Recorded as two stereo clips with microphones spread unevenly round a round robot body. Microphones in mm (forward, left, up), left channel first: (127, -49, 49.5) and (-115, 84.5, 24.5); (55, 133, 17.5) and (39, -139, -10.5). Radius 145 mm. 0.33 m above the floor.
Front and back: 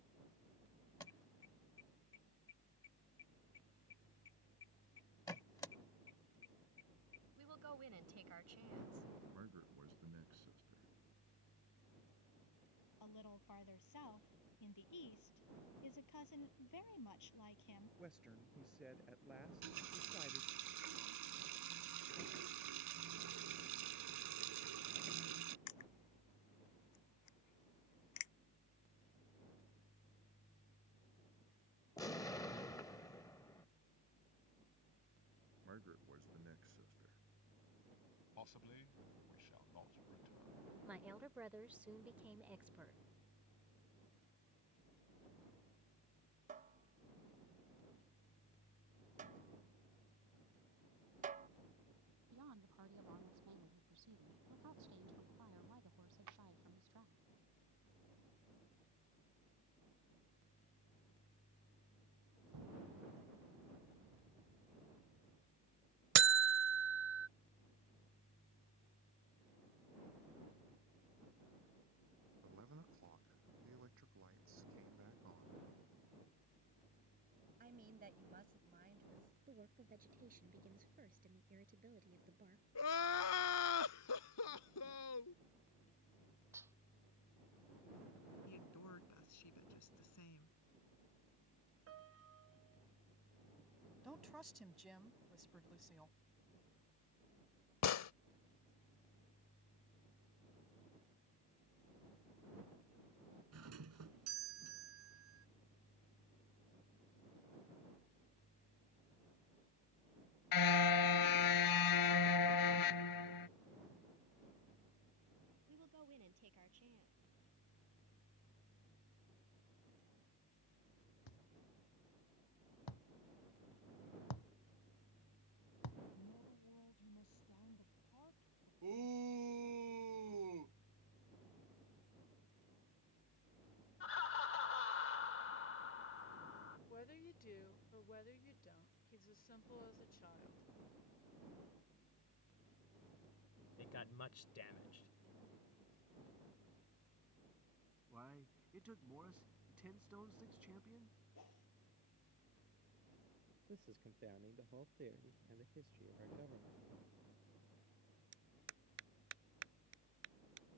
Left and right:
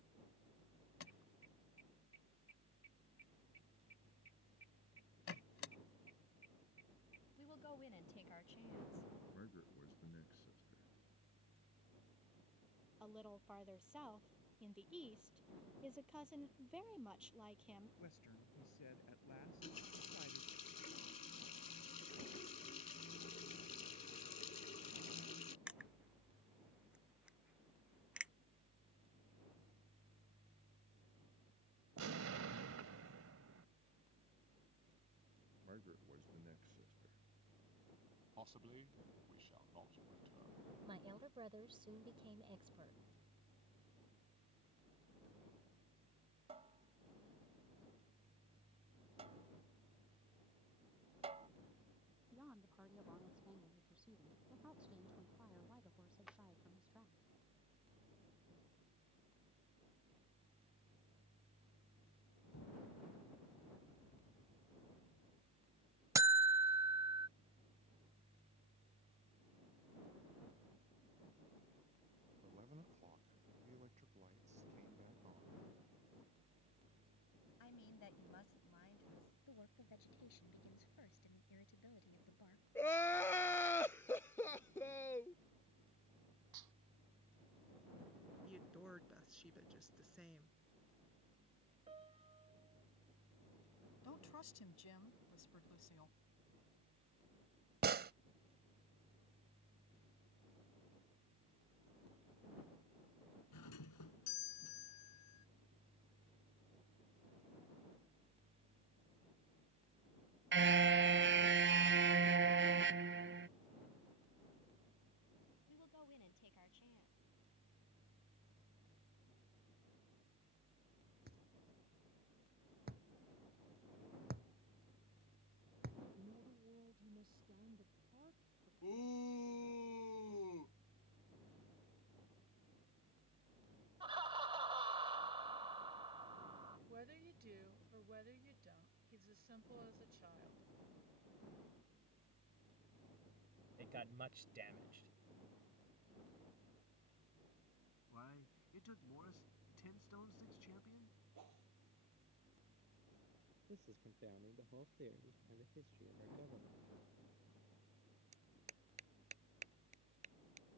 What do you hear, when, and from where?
1.0 s an alarm: 50° left
7.4 s a woman speaking: 155° left
9.3 s a man speaking: 140° left
13.0 s a woman speaking: 5° right
18.0 s a man speaking: 65° left
19.4 s a running tap: 155° left
25.7 s crushing: 5° right
32.0 s an explosion: 110° right
35.6 s a man speaking: 160° right
38.4 s a man speaking: 25° right
40.8 s a woman speaking: 140° right
46.5 s a cupboard door: 155° right
52.3 s a woman speaking: straight behind
56.3 s a drawer: 175° left
62.5 s an explosion: 135° left
66.2 s a buzzer: 170° right
72.4 s a man speaking: 160° right
77.6 s a woman speaking: 100° left
79.5 s a woman speaking: 90° left
82.8 s crying: 5° left
86.5 s dishes clattering: 125° right
88.5 s a woman speaking: 5° right
91.9 s a piano: 165° right
94.0 s a woman speaking: 65° left
97.8 s a gunshot: 50° right
103.5 s a doorbell: 120° left
110.5 s a car horn: 45° right
115.7 s a woman speaking: 115° left
121.3 s a thud: 35° right
126.1 s a woman speaking: 35° right
128.8 s a shout: 125° left
134.0 s laughter: 40° right
136.9 s a woman speaking: 75° right
143.8 s a man speaking: 50° right
148.1 s a man speaking: 65° left
151.3 s a whoosh: 70° right
153.7 s a man speaking: 150° right
158.3 s a clap: 160° right